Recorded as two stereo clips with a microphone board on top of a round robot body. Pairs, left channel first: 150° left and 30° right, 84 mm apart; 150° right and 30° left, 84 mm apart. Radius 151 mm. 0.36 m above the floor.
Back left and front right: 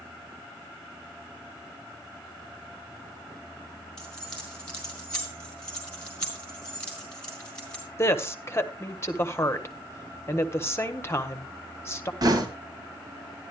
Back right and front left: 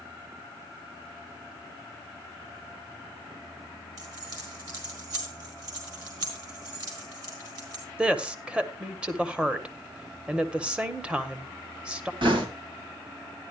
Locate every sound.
4.0 s keys jangling: 70° left, 4.5 m
8.0 s a woman speaking: 100° left, 1.4 m
12.2 s knocking: 10° left, 2.5 m